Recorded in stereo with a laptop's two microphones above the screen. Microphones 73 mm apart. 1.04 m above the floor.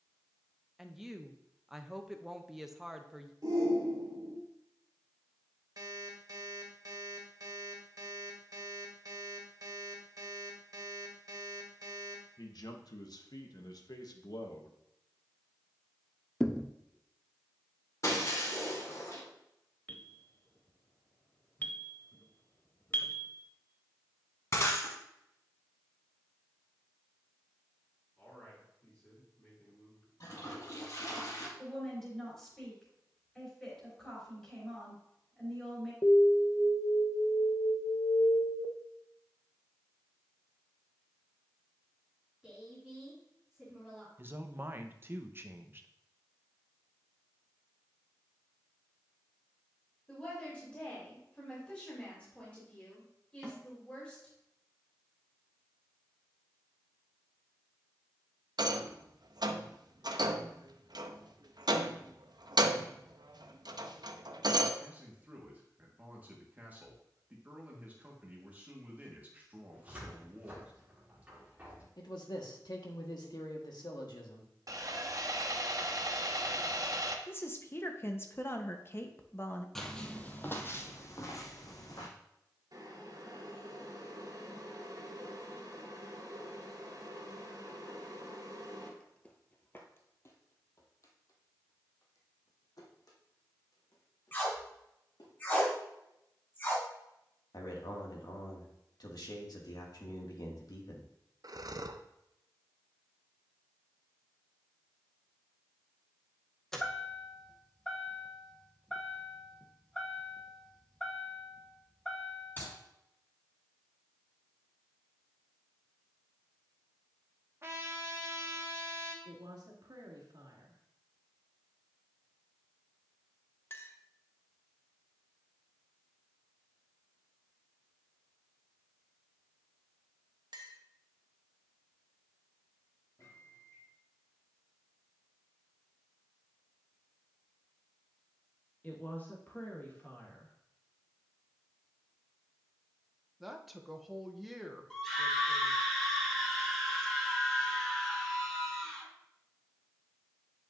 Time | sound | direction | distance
0.8 | a woman speaking | 5° right (ahead or behind) | 0.6 m
3.4 | a shout | 65° right (ahead or behind) | 3 m
5.8 | an alarm clock | 60° right (ahead or behind) | 1.7 m
12.4 | a man speaking | 65° left (ahead or behind) | 1.0 m
16.4 | a thud | 10° left (ahead or behind) | 0.5 m
18.0 | breaking glass | 50° left (ahead or behind) | 1.7 m
19.9 | a bell | 25° left (ahead or behind) | 0.8 m
24.5 | breaking glass | 40° left (ahead or behind) | 1.3 m
28.2 | a man speaking | 25° left (ahead or behind) | 3 m
30.2 | a toilet flushing | 50° left (ahead or behind) | 1.8 m
31.6 | a woman speaking | 10° left (ahead or behind) | 3.5 m
36.0 | an alarm | 55° left (ahead or behind) | 0.8 m
42.4 | a woman speaking | 5° right (ahead or behind) | 2.5 m
44.2 | a man speaking | 30° right (ahead or behind) | 0.8 m
50.1 | a woman speaking | 15° left (ahead or behind) | 3.5 m
53.4 | a snare drum | 5° right (ahead or behind) | 1.7 m
58.6 | a rattle | 70° right (ahead or behind) | 0.6 m
64.8 | a man speaking | 25° right (ahead or behind) | 1.3 m
69.7 | a cupboard door | 20° right (ahead or behind) | 1.5 m
72.0 | a man speaking | 75° left (ahead or behind) | 1.4 m
74.7 | sawing | 55° right (ahead or behind) | 0.7 m
77.3 | a woman speaking | 35° left (ahead or behind) | 0.8 m
79.8 | footsteps | 5° left (ahead or behind) | 1.1 m
82.7 | boiling | 70° right (ahead or behind) | 3 m
89.0 | footsteps | 15° left (ahead or behind) | 1.1 m
94.3 | tape being pulled | 25° left (ahead or behind) | 2 m
97.5 | a man speaking | 65° left (ahead or behind) | 1.8 m
101.4 | breathing | 60° right (ahead or behind) | 0.5 m
106.7 | a chime | 5° left (ahead or behind) | 0.7 m
112.6 | a clap | 25° left (ahead or behind) | 3.5 m
117.6 | a trumpet | 35° right (ahead or behind) | 1.4 m
119.2 | a woman speaking | 80° right | 2.0 m
123.7 | a clink | 35° left (ahead or behind) | 0.8 m
130.5 | a clink | 75° right (ahead or behind) | 1.0 m
133.2 | a microwave | 45° left (ahead or behind) | 1.7 m
138.8 | a woman speaking | 25° left (ahead or behind) | 1.4 m
143.4 | a woman speaking | centre (ahead or behind) | 0.6 m
144.9 | a scream | 5° left (ahead or behind) | 2.5 m